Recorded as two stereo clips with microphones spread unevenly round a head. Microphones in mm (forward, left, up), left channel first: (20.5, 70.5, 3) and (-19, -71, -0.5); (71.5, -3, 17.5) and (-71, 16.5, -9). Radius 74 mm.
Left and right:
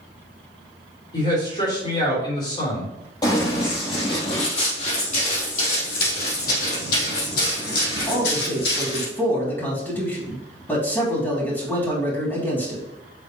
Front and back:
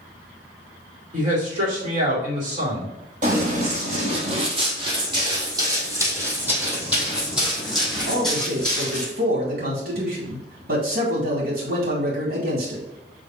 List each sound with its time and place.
1.1 s a man speaking: 125° left, 3 m
3.2 s running footsteps: 135° left, 2.5 m; by 9.1 s 70° left, 3.5 m
8.1 s a man speaking: 150° left, 2.5 m